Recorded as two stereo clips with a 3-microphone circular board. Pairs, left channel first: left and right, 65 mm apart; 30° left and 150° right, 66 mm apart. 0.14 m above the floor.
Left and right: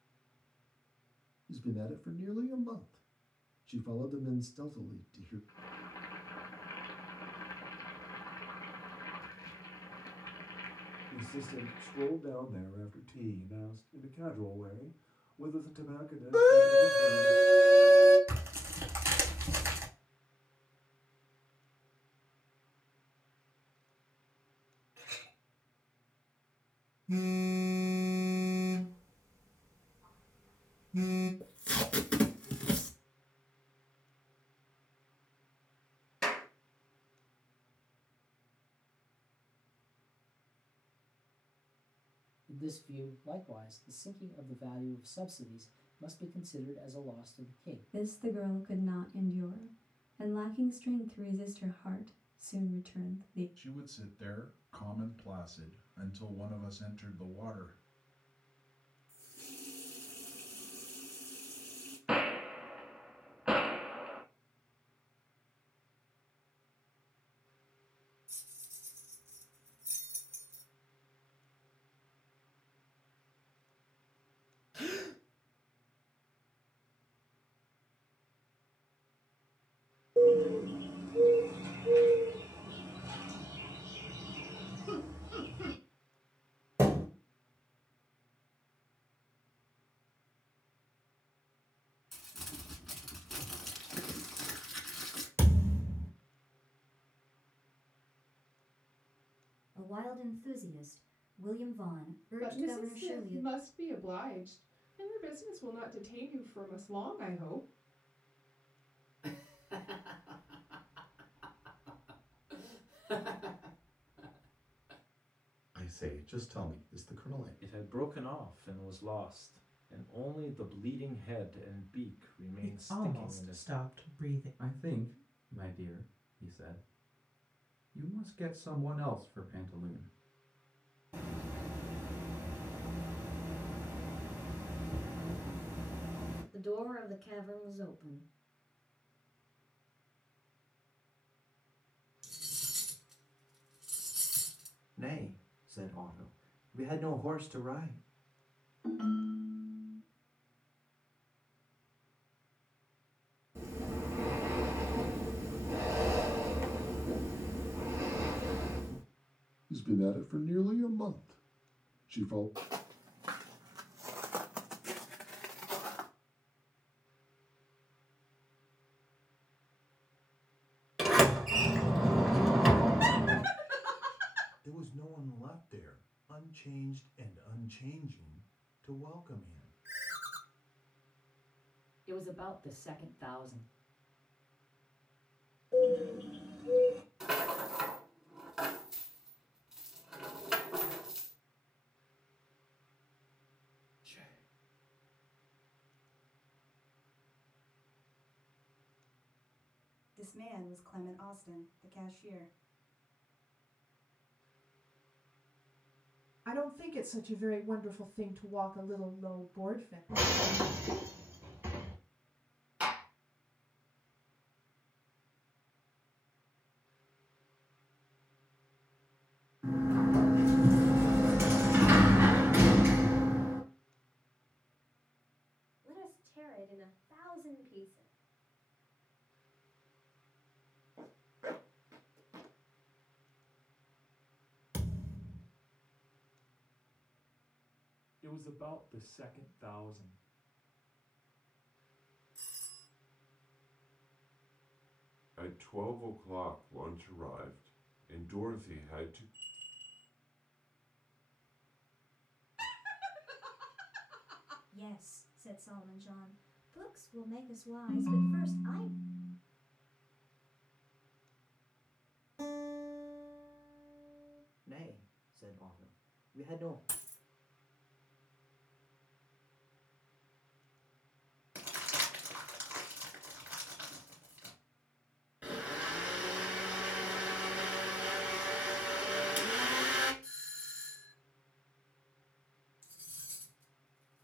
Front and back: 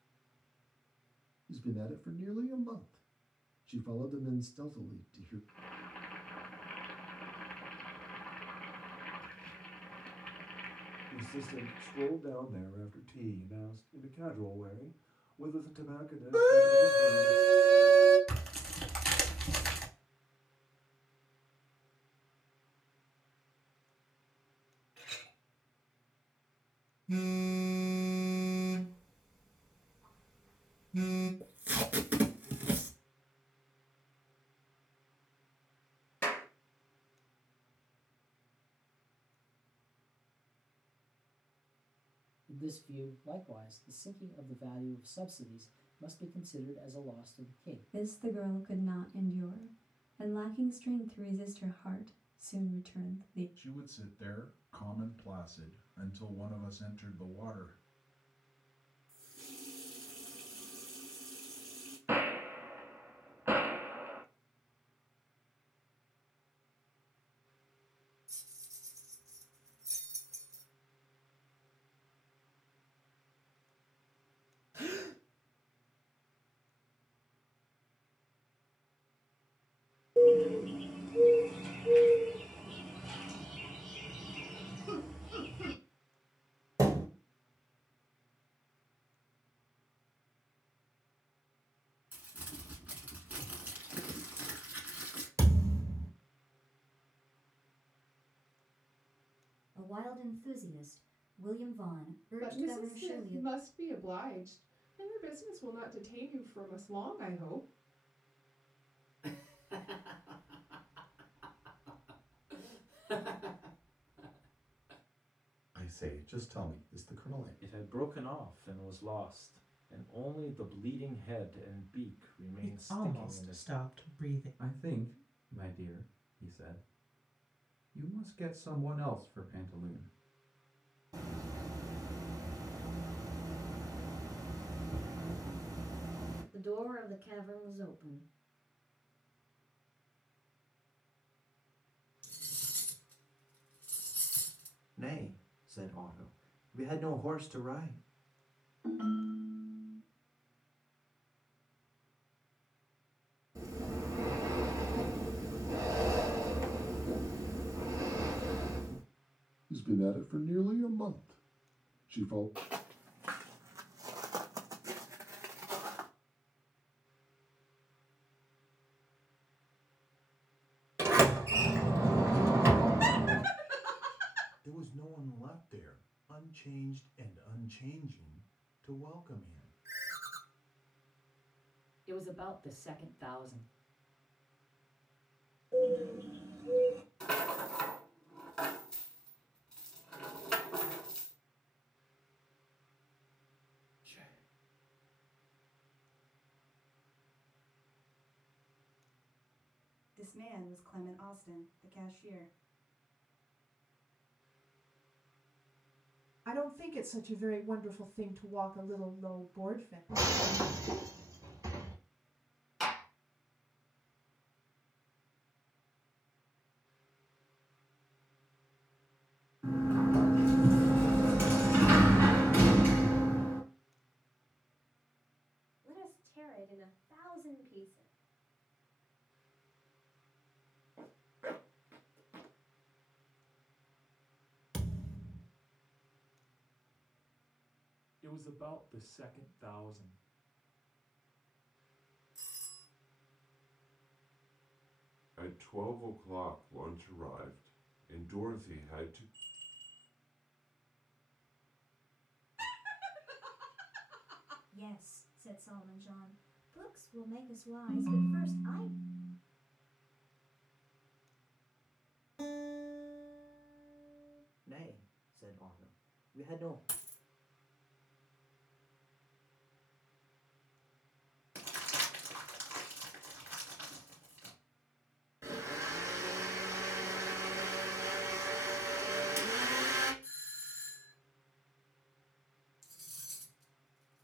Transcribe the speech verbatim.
He's been at it for nearly a month. She followed the men stealthily to hear... The assistant strolled down there after tea and asked, in a casual way, whether the tobacconist had In this view, likewise, the sinking of the value of subsidies must be considered as a loss to the king. This the girl could not endure, and lacking strength to resist her heart, soon returned the... She would sit there, calm and placid, until one of us entered the water. A wild enthusiast, William Vaughan, urged but Governor Shirley... You must be obliged, and your business will not detain you from us long, I hope. I say, just tell me, is the kernel in? It had broken off and was lost, and only the bleeding head and beak remained he sticking almost in it. Stopped breathing. I think, my dear, he said, you must get someone else for Pantaloon. The door of the cavern was open. Nay, said Otto, we had no horse to ride. He's been at it for nearly a month. She followed... There was no one left there, unchanged and unchanging, to welcome him. It was about the second thousand. This man was Clement Austin, the cashier. I don't think it's such a very wonderful thing to walk a little low board fence. Let us tear it in a thousand pieces. It was about the second thousand. At twelve o'clock, lunch arrived, and Dorothy had to... Yes, said Solomon John. Books will make us wise, but first I... Nay, said Otto. We had no...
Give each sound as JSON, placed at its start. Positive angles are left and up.
{"t": 1.5, "sound": "a man speaking", "azimuth_deg": 160, "distance_m": 1.0}
{"t": 5.5, "sound": "boiling", "azimuth_deg": 105, "distance_m": 0.6}
{"t": 11.1, "sound": "a man speaking", "azimuth_deg": 85, "distance_m": 1.1}
{"t": 16.3, "sound": "a scream", "azimuth_deg": -170, "distance_m": 1.4}
{"t": 18.3, "sound": "tearing paper", "azimuth_deg": -55, "distance_m": 1.1}
{"t": 25.0, "sound": "a clink", "azimuth_deg": -60, "distance_m": 1.3}
{"t": 27.1, "sound": "a phone buzzing", "azimuth_deg": -60, "distance_m": 1.3}
{"t": 31.4, "sound": "tape being pulled", "azimuth_deg": 155, "distance_m": 0.6}
{"t": 36.2, "sound": "a clap", "azimuth_deg": 25, "distance_m": 1.4}
{"t": 42.5, "sound": "a man speaking", "azimuth_deg": -150, "distance_m": 1.1}
{"t": 47.9, "sound": "a woman speaking", "azimuth_deg": -105, "distance_m": 1.1}
{"t": 53.6, "sound": "a man speaking", "azimuth_deg": 15, "distance_m": 1.1}
{"t": 59.1, "sound": "a running tap", "azimuth_deg": 115, "distance_m": 1.3}
{"t": 62.1, "sound": "a gunshot", "azimuth_deg": -160, "distance_m": 0.6}
{"t": 68.3, "sound": "keys jangling", "azimuth_deg": -135, "distance_m": 1.8}
{"t": 74.7, "sound": "a gasp", "azimuth_deg": -175, "distance_m": 1.3}
{"t": 80.2, "sound": "a bird", "azimuth_deg": -60, "distance_m": 0.6}
{"t": 84.9, "sound": "laughter", "azimuth_deg": -140, "distance_m": 2.0}
{"t": 86.8, "sound": "a thud", "azimuth_deg": -135, "distance_m": 1.5}
{"t": 92.1, "sound": "crumpling", "azimuth_deg": 175, "distance_m": 1.0}
{"t": 95.4, "sound": "a thud", "azimuth_deg": -135, "distance_m": 1.4}
{"t": 99.8, "sound": "a woman speaking", "azimuth_deg": -135, "distance_m": 1.9}
{"t": 102.4, "sound": "a woman speaking", "azimuth_deg": -145, "distance_m": 1.8}
{"t": 109.2, "sound": "laughter", "azimuth_deg": -130, "distance_m": 1.7}
{"t": 115.8, "sound": "a man speaking", "azimuth_deg": -155, "distance_m": 1.3}
{"t": 117.6, "sound": "a man speaking", "azimuth_deg": -140, "distance_m": 1.2}
{"t": 122.6, "sound": "a woman speaking", "azimuth_deg": -70, "distance_m": 1.7}
{"t": 124.6, "sound": "a man speaking", "azimuth_deg": -140, "distance_m": 1.9}
{"t": 131.1, "sound": "a hiss", "azimuth_deg": -145, "distance_m": 1.3}
{"t": 136.5, "sound": "a woman speaking", "azimuth_deg": 180, "distance_m": 1.3}
{"t": 142.2, "sound": "cutlery clinking", "azimuth_deg": -10, "distance_m": 0.7}
{"t": 145.0, "sound": "a man speaking", "azimuth_deg": -80, "distance_m": 1.3}
{"t": 148.8, "sound": "a ringtone", "azimuth_deg": 170, "distance_m": 1.1}
{"t": 153.6, "sound": "breathing", "azimuth_deg": -130, "distance_m": 0.8}
{"t": 159.7, "sound": "a man speaking", "azimuth_deg": -160, "distance_m": 1.1}
{"t": 162.6, "sound": "footsteps", "azimuth_deg": -75, "distance_m": 1.0}
{"t": 171.0, "sound": "a sliding door", "azimuth_deg": -175, "distance_m": 1.2}
{"t": 173.0, "sound": "laughter", "azimuth_deg": -135, "distance_m": 2.0}
{"t": 174.6, "sound": "a man speaking", "azimuth_deg": 70, "distance_m": 1.2}
{"t": 179.8, "sound": "a ringtone", "azimuth_deg": -135, "distance_m": 0.6}
{"t": 182.1, "sound": "a man speaking", "azimuth_deg": 130, "distance_m": 1.6}
{"t": 185.7, "sound": "a bird", "azimuth_deg": -165, "distance_m": 1.4}
{"t": 187.2, "sound": "a rattle", "azimuth_deg": -25, "distance_m": 0.7}
{"t": 194.0, "sound": "whispering", "azimuth_deg": -155, "distance_m": 1.2}
{"t": 200.2, "sound": "a woman speaking", "azimuth_deg": 170, "distance_m": 1.6}
{"t": 206.4, "sound": "a woman speaking", "azimuth_deg": -135, "distance_m": 2.0}
{"t": 210.1, "sound": "breaking glass", "azimuth_deg": -140, "distance_m": 1.5}
{"t": 212.8, "sound": "a gunshot", "azimuth_deg": -55, "distance_m": 1.1}
{"t": 219.6, "sound": "a sliding door", "azimuth_deg": -115, "distance_m": 2.0}
{"t": 225.8, "sound": "a woman speaking", "azimuth_deg": -130, "distance_m": 1.8}
{"t": 231.0, "sound": "a zipper", "azimuth_deg": -100, "distance_m": 0.8}
{"t": 234.7, "sound": "a thud", "azimuth_deg": -50, "distance_m": 1.0}
{"t": 238.2, "sound": "a man speaking", "azimuth_deg": 115, "distance_m": 1.1}
{"t": 242.3, "sound": "a doorbell", "azimuth_deg": 140, "distance_m": 2.0}
{"t": 245.4, "sound": "a man speaking", "azimuth_deg": -125, "distance_m": 1.5}
{"t": 249.3, "sound": "a bell", "azimuth_deg": -125, "distance_m": 1.4}
{"t": 252.6, "sound": "laughter", "azimuth_deg": -140, "distance_m": 1.4}
{"t": 254.7, "sound": "a woman speaking", "azimuth_deg": -165, "distance_m": 1.8}
{"t": 257.9, "sound": "a ringtone", "azimuth_deg": 115, "distance_m": 0.5}
{"t": 262.4, "sound": "a guitar", "azimuth_deg": -65, "distance_m": 1.2}
{"t": 264.7, "sound": "a man speaking", "azimuth_deg": -125, "distance_m": 1.4}
{"t": 266.9, "sound": "a dropped coin", "azimuth_deg": 135, "distance_m": 1.4}
{"t": 271.6, "sound": "crumpling", "azimuth_deg": -125, "distance_m": 1.8}
{"t": 275.4, "sound": "a blender", "azimuth_deg": -145, "distance_m": 0.8}
{"t": 280.2, "sound": "a doorbell", "azimuth_deg": 35, "distance_m": 1.7}
{"t": 282.8, "sound": "cutlery clinking", "azimuth_deg": -60, "distance_m": 0.7}